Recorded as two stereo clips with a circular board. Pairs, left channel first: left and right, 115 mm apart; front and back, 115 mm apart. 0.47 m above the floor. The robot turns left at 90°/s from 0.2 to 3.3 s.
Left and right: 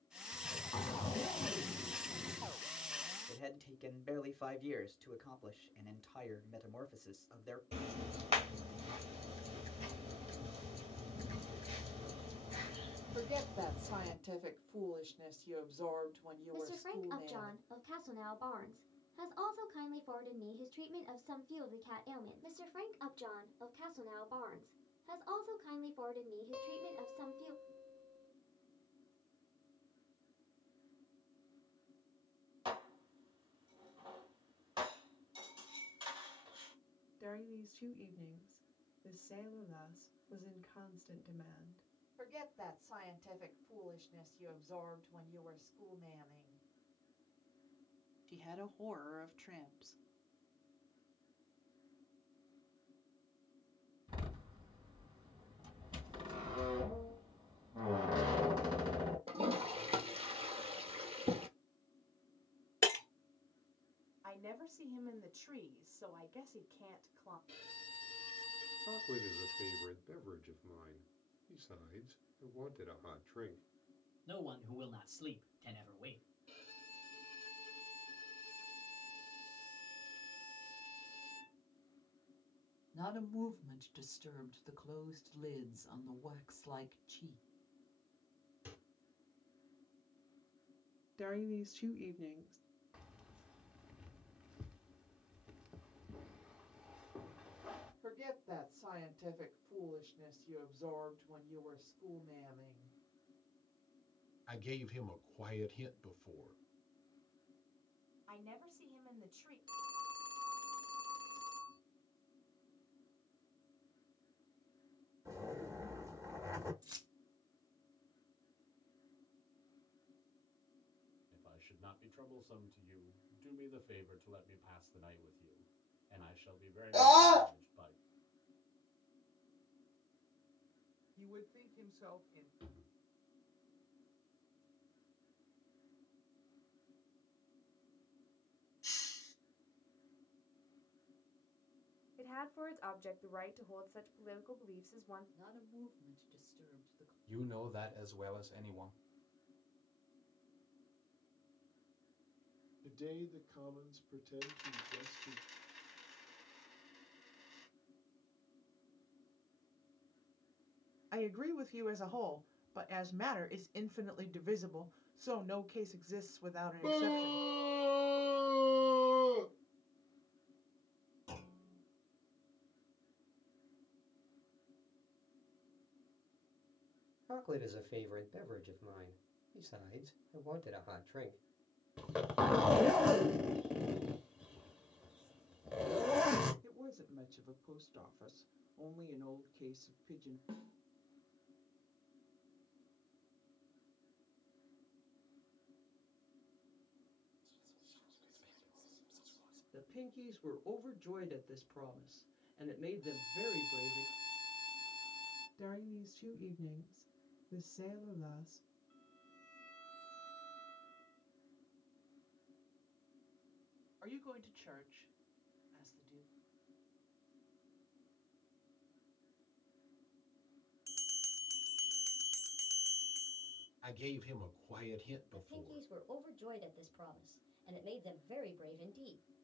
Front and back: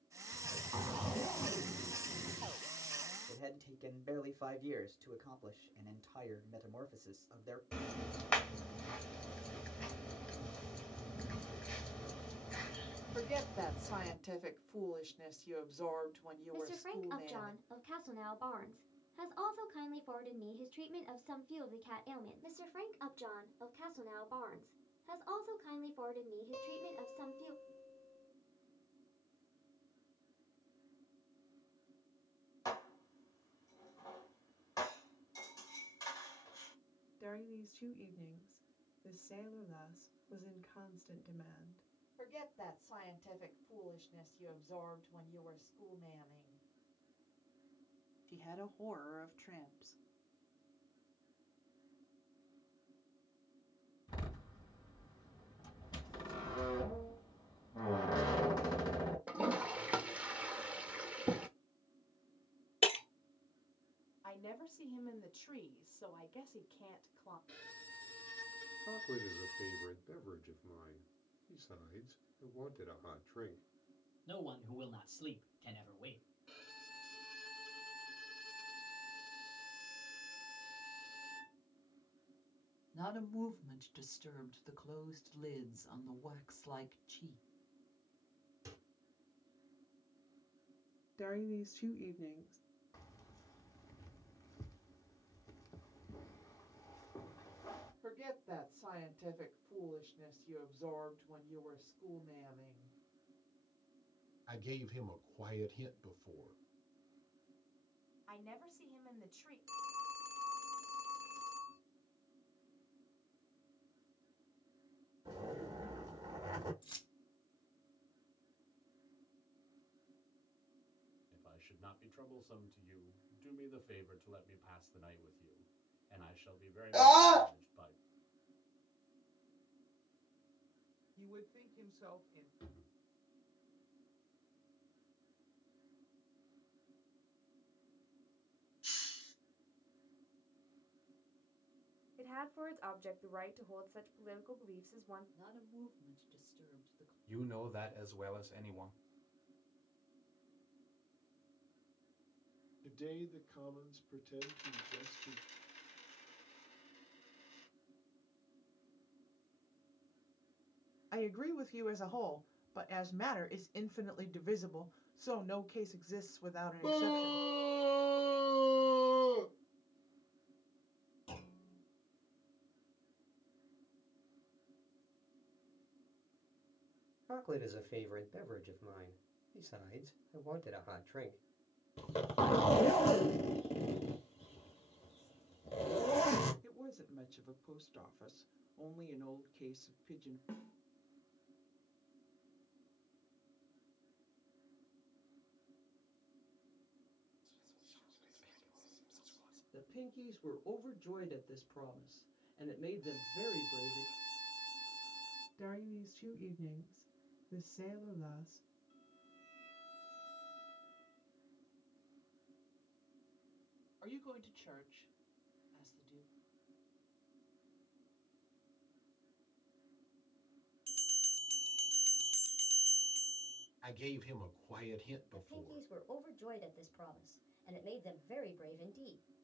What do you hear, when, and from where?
0.3 s a zipper: 170° left, 3 m; by 2.6 s 35° right, 3 m
3.3 s a man speaking: straight behind, 1.0 m
7.7 s ticking: 80° right, 1.3 m
13.1 s a woman speaking: 95° right, 1.2 m
16.5 s a woman speaking: 110° right, 1.6 m
22.4 s a woman speaking: 125° right, 1.5 m
26.5 s a guitar: 10° right, 2 m
32.6 s dishes clattering: 55° right, 1.3 m
37.2 s a woman speaking: 40° left, 1.4 m
42.2 s a woman speaking: 15° right, 2 m
48.3 s a woman speaking: 10° right, 0.7 m
54.1 s a door slam: 45° right, 2.5 m
59.3 s a toilet flushing: 105° right, 0.5 m
62.8 s breaking glass: 25° left, 1.5 m
64.2 s a woman speaking: 35° right, 1.3 m
67.5 s a violin: 80° right, 1.8 m
68.9 s a man speaking: 20° right, 1.3 m
74.3 s a man speaking: 40° right, 2.5 m
76.5 s a violin: 90° right, 1.4 m
82.9 s a woman speaking: 45° left, 1.6 m
88.7 s a microwave: 155° right, 1.0 m
91.2 s a woman speaking: 5° right, 0.8 m
92.9 s keys jangling: 20° right, 0.7 m
98.0 s a woman speaking: 115° right, 1.7 m
104.5 s a man speaking: 170° left, 1.0 m
108.3 s a woman speaking: 90° right, 3 m
109.7 s a phone ringing: 130° right, 0.7 m
115.2 s a zipper: 140° right, 1.9 m
116.8 s keys jangling: 40° right, 0.9 m
121.3 s a man speaking: 100° right, 3 m
126.9 s a scream: 100° right, 2.5 m
131.2 s a man speaking: 135° right, 1.5 m
132.6 s a drawer: 45° right, 1.8 m
138.8 s a hiss: 30° left, 1.3 m
142.2 s a woman speaking: 135° left, 0.8 m
145.3 s a woman speaking: 130° right, 1.3 m
147.3 s a man speaking: 115° right, 1.3 m
152.8 s a man speaking: 70° right, 1.3 m
154.4 s a dropped coin: 5° right, 1.1 m
161.1 s a woman speaking: 45° right, 0.9 m
166.8 s a scream: 15° right, 1.8 m
171.3 s a clunk: 30° right, 2.5 m
177.3 s a man speaking: 120° right, 1.4 m
182.0 s a zipper: 10° right, 1.0 m
186.6 s a woman speaking: 100° right, 1.0 m
190.5 s a snare drum: 65° right, 1.0 m
197.4 s whispering: 100° right, 1.1 m
199.7 s a woman speaking: 5° right, 1.5 m
203.0 s a violin: 130° left, 0.5 m
205.6 s a woman speaking: 65° left, 1.3 m
208.9 s a violin: 5° left, 1.5 m
214.0 s a woman speaking: 20° right, 2.5 m
220.9 s a bell: 150° right, 0.7 m
223.8 s a man speaking: 95° right, 3 m
225.3 s a woman speaking: 65° right, 1.8 m